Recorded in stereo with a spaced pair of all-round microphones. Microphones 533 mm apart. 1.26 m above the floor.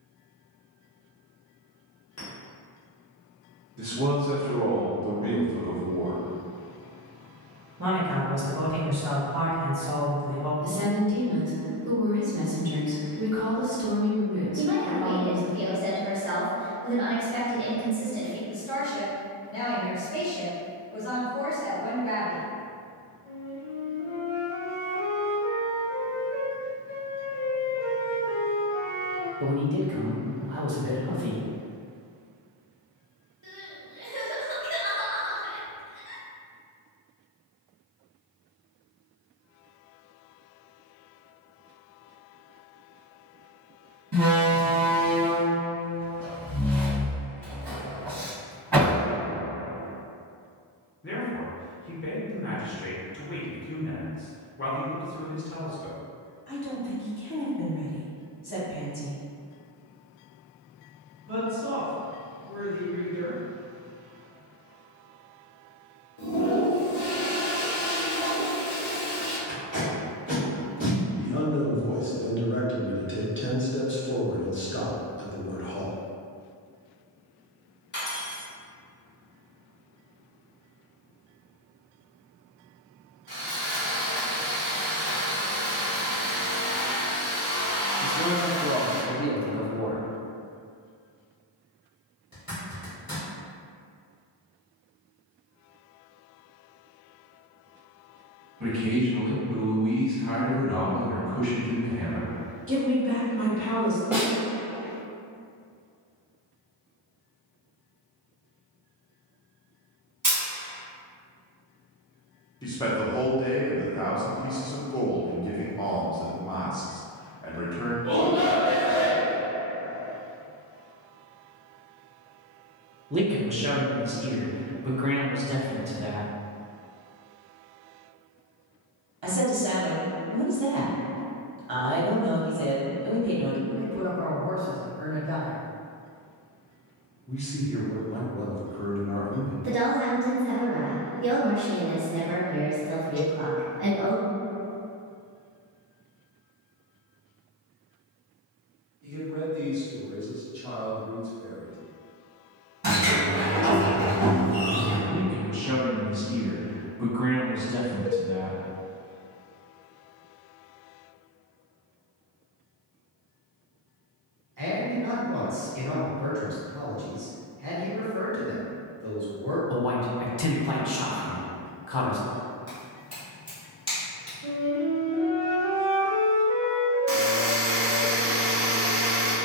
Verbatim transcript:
This was, after all, the real tug of war. Monica was devoting herself heart and soul to the hope. The seven demons, who were his messengers, recalled the stormy route. He might have made it, Theo said to herself, with an unexpected inconsistent feat. The starship, now a mere spaceship, was on course at one gravity. But when he did come, I was a bit huffy. Therefore, he begged the magistrate to wait a few minutes while he looked through his telescope. I don't think he can have been ready, said Pansy. But soft, worthy reader. The unknown voice then directed me to take ten steps forward and stop at the word halt. This was, after all, the real thing of war. But occasionally, little Louise tired of her doll and her cushion through the hammer. Give me back my palace. He spent the whole day with a thousand pieces of gold in giving alms at the mosques, and returned. Lincoln was shouting in his ear, but Graham was deafened to that. I said to Sally, "What is that?" "I don't know," he said, and we paid no attention. We put up our horses and earned a dime. We see here what might well have occurred in our own. The doll fountains have arrived. The old machinist never appears till three o'clock. And oh. He had read these stories as a child reads fairy tales. Lincoln was shouting in his ear, but Graham was deafened to that. And not once, in all Bertram's apologies, had he referred to them. Those were a white actinic shot. Covers it.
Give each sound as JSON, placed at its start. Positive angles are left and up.
{"t": 2.2, "sound": "a clink", "side_deg": 30, "distance_m": 0.8}
{"t": 3.8, "sound": "a man speaking", "side_deg": -65, "distance_m": 1.1}
{"t": 7.8, "sound": "a man speaking", "side_deg": -30, "distance_m": 0.9}
{"t": 10.6, "sound": "a woman speaking", "side_deg": -30, "distance_m": 0.8}
{"t": 14.6, "sound": "a woman speaking", "side_deg": -70, "distance_m": 1.1}
{"t": 18.5, "sound": "a woman speaking", "side_deg": 60, "distance_m": 0.7}
{"t": 23.2, "sound": "a flute", "side_deg": 20, "distance_m": 1.0}
{"t": 29.4, "sound": "a man speaking", "side_deg": -60, "distance_m": 0.8}
{"t": 33.4, "sound": "crying", "side_deg": -60, "distance_m": 0.9}
{"t": 44.1, "sound": "a door slam", "side_deg": -45, "distance_m": 1.4}
{"t": 51.0, "sound": "a man speaking", "side_deg": 25, "distance_m": 0.8}
{"t": 56.5, "sound": "a woman speaking", "side_deg": 50, "distance_m": 0.8}
{"t": 61.3, "sound": "a woman speaking", "side_deg": -25, "distance_m": 1.1}
{"t": 66.2, "sound": "a toilet flushing", "side_deg": 55, "distance_m": 0.7}
{"t": 69.5, "sound": "tape being pulled", "side_deg": -30, "distance_m": 1.1}
{"t": 71.2, "sound": "a man speaking", "side_deg": 25, "distance_m": 0.6}
{"t": 77.9, "sound": "cutlery clinking", "side_deg": 20, "distance_m": 0.8}
{"t": 83.3, "sound": "sawing", "side_deg": -45, "distance_m": 1.4}
{"t": 88.0, "sound": "a man speaking", "side_deg": 55, "distance_m": 0.7}
{"t": 92.3, "sound": "a zipper", "side_deg": 35, "distance_m": 1.2}
{"t": 98.6, "sound": "a man speaking", "side_deg": -45, "distance_m": 1.4}
{"t": 102.7, "sound": "a woman speaking", "side_deg": -25, "distance_m": 1.1}
{"t": 104.1, "sound": "a snare drum", "side_deg": -5, "distance_m": 0.8}
{"t": 110.2, "sound": "a camera shutter", "side_deg": -40, "distance_m": 0.8}
{"t": 112.6, "sound": "a man speaking", "side_deg": 10, "distance_m": 0.6}
{"t": 118.0, "sound": "a shout", "side_deg": -35, "distance_m": 1.2}
{"t": 123.1, "sound": "a man speaking", "side_deg": -15, "distance_m": 0.6}
{"t": 129.2, "sound": "a woman speaking", "side_deg": -60, "distance_m": 0.9}
{"t": 133.7, "sound": "a man speaking", "side_deg": 25, "distance_m": 0.6}
{"t": 137.3, "sound": "a man speaking", "side_deg": 15, "distance_m": 0.5}
{"t": 139.6, "sound": "a woman speaking", "side_deg": -50, "distance_m": 0.6}
{"t": 143.2, "sound": "a cowbell", "side_deg": -20, "distance_m": 0.9}
{"t": 149.0, "sound": "a man speaking", "side_deg": -65, "distance_m": 1.2}
{"t": 152.8, "sound": "a sliding door", "side_deg": -30, "distance_m": 1.7}
{"t": 155.1, "sound": "a man speaking", "side_deg": -50, "distance_m": 1.4}
{"t": 158.1, "sound": "a cowbell", "side_deg": -40, "distance_m": 0.6}
{"t": 164.6, "sound": "a man speaking", "side_deg": -40, "distance_m": 1.0}
{"t": 169.7, "sound": "a man speaking", "side_deg": 60, "distance_m": 0.5}
{"t": 172.7, "sound": "footsteps", "side_deg": -40, "distance_m": 1.7}
{"t": 174.4, "sound": "a flute", "side_deg": -60, "distance_m": 0.7}
{"t": 177.1, "sound": "a buzzer", "side_deg": -45, "distance_m": 0.8}